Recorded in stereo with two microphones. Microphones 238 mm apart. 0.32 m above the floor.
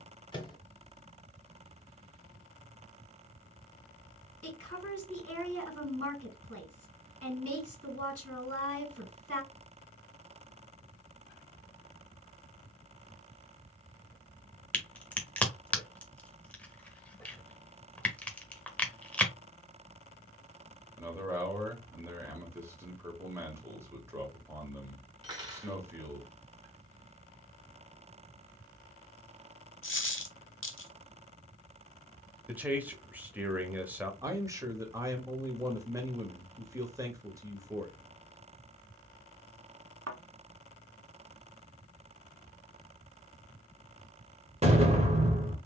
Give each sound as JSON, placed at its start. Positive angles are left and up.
{"t": 0.3, "sound": "a microwave", "side_deg": 20, "distance_m": 1.0}
{"t": 4.4, "sound": "a woman speaking", "side_deg": -60, "distance_m": 2.5}
{"t": 14.7, "sound": "a crack", "side_deg": 5, "distance_m": 0.9}
{"t": 21.0, "sound": "a man speaking", "side_deg": -10, "distance_m": 1.4}
{"t": 25.2, "sound": "cutlery clinking", "side_deg": -15, "distance_m": 2.0}
{"t": 29.8, "sound": "a dropped coin", "side_deg": 55, "distance_m": 0.9}
{"t": 32.5, "sound": "a man speaking", "side_deg": -5, "distance_m": 0.9}
{"t": 34.2, "sound": "a man speaking", "side_deg": -10, "distance_m": 1.0}
{"t": 40.1, "sound": "a thud", "side_deg": -80, "distance_m": 0.8}
{"t": 44.6, "sound": "an explosion", "side_deg": -25, "distance_m": 1.1}